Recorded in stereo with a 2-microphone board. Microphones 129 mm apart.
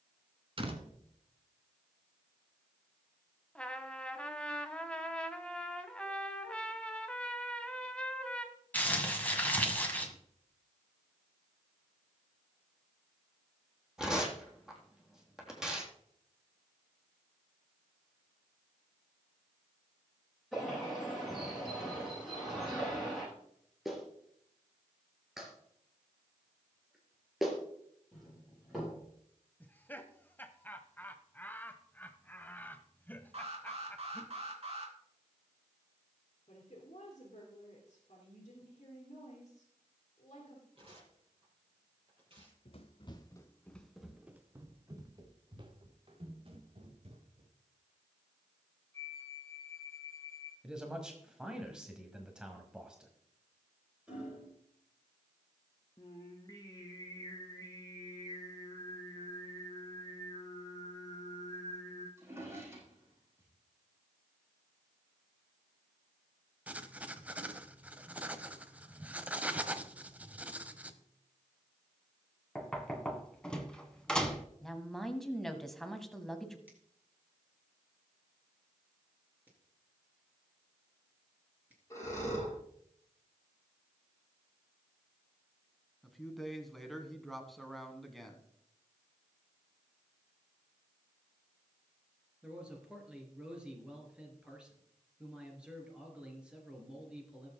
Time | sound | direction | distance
0.6 | a door slam | 40° right (ahead or behind) | 1.5 m
3.5 | a trumpet | 10° left (ahead or behind) | 1.0 m
8.7 | crumpling | 15° left (ahead or behind) | 1.9 m
14.0 | tearing paper | 5° right (ahead or behind) | 3 m
20.5 | a bird | centre (ahead or behind) | 8 m
23.9 | a clap | centre (ahead or behind) | 3 m
28.1 | a doorbell | centre (ahead or behind) | 7 m
29.6 | laughter | 15° left (ahead or behind) | 0.9 m
33.3 | an alarm | 50° right (ahead or behind) | 3.5 m
36.5 | a woman speaking | 50° left (ahead or behind) | 3.5 m
40.8 | tearing paper | 45° right (ahead or behind) | 5.5 m
42.4 | running footsteps | 60° left (ahead or behind) | 1.6 m
48.9 | a flute | 20° left (ahead or behind) | 2.5 m
50.6 | a man speaking | 5° right (ahead or behind) | 1.6 m
54.1 | hammering | 5° right (ahead or behind) | 7.5 m
56.0 | singing | 30° left (ahead or behind) | 1.7 m
62.2 | a drawer | 20° right (ahead or behind) | 5.5 m
66.7 | writing | 10° right (ahead or behind) | 0.8 m
72.5 | knocking | 5° left (ahead or behind) | 1.6 m
74.6 | a woman speaking | 5° left (ahead or behind) | 1.4 m
76.7 | a finger snap | 15° right (ahead or behind) | 3.5 m
81.9 | breathing | 25° left (ahead or behind) | 7.5 m
86.0 | a man speaking | centre (ahead or behind) | 1.8 m
92.4 | a man speaking | 10° right (ahead or behind) | 3.5 m